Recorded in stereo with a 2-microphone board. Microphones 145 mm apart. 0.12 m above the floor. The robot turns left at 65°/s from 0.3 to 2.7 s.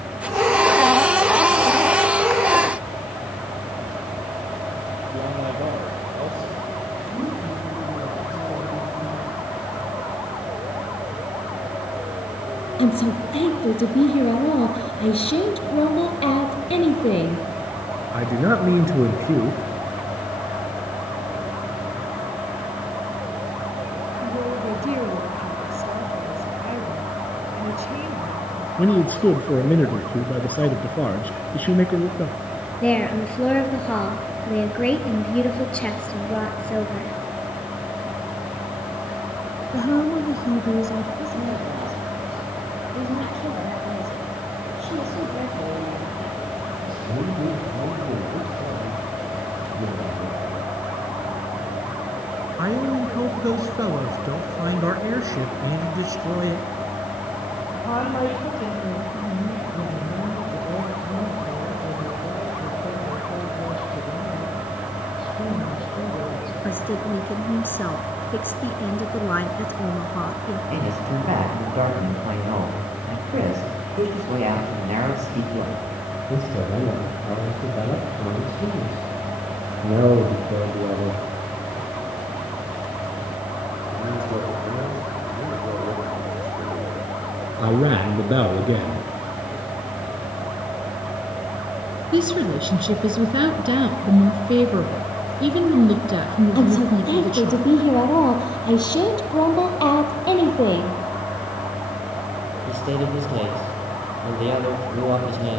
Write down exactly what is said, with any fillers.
I'm so thankful to be here at all. I shan't grumble at anything. I do not mean to impute. Your dear Lord Count Starfall's island and the chamber. When he had stood for a minute or two by the side of Defarge, the shoemaker looked up. There, on the floor of the hall, lay a great and beautiful chest of wrought silver. The home of the Hebrews at present. Is not killed that rising. She is so dreadfully I only hope those fellows don't find our airship and destroy it. Upon my cooking, President Lincoln himself fixed the end of the line at Omaha. And it's too bad in the darkness my home. And Chris pushed his way out to the narrow, steep road. Instead, I look at how it developed on its wings. No, declared the other. I rang the bell again. This relationship is without doubt the more favorable, even when looked at from the I'm viewpoint so of the child. I'm so thankful to be here at all. I shan't grumble at anything. He stated his case, and the other threw up his nose.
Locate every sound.
5.1 s a man speaking: 60° right (ahead or behind), 3 m
7.0 s a woman speaking: 5° right (ahead or behind), 9.5 m
12.8 s a woman speaking: 45° left (ahead or behind), 2 m
18.1 s a man speaking: 20° right (ahead or behind), 2 m
24.2 s a woman speaking: 50° right (ahead or behind), 2.5 m
28.8 s a man speaking: 10° left (ahead or behind), 1.4 m
32.8 s a woman speaking: 10° left (ahead or behind), 3 m
39.7 s a woman speaking: 20° left (ahead or behind), 1.7 m
41.2 s a woman speaking: 45° right (ahead or behind), 3.5 m
46.8 s a man speaking: 75° right (ahead or behind), 4.5 m
52.6 s a man speaking: 25° right (ahead or behind), 1.8 m
57.7 s a woman speaking: 30° left (ahead or behind), 4 m
59.7 s a man speaking: 35° left (ahead or behind), 4.5 m
66.6 s a woman speaking: 15° left (ahead or behind), 1.2 m
70.7 s a man speaking: 50° right (ahead or behind), 6.5 m
76.3 s a man speaking: 20° left (ahead or behind), 4.5 m
79.8 s a man speaking: 60° right (ahead or behind), 3.5 m
83.9 s a man speaking: 35° right (ahead or behind), 10 m
87.6 s a man speaking: 35° right (ahead or behind), 1.5 m
92.1 s a woman speaking: 35° right (ahead or behind), 1.8 m
96.5 s a woman speaking: 30° left (ahead or behind), 3 m
102.7 s a man speaking: 50° right (ahead or behind), 4.5 m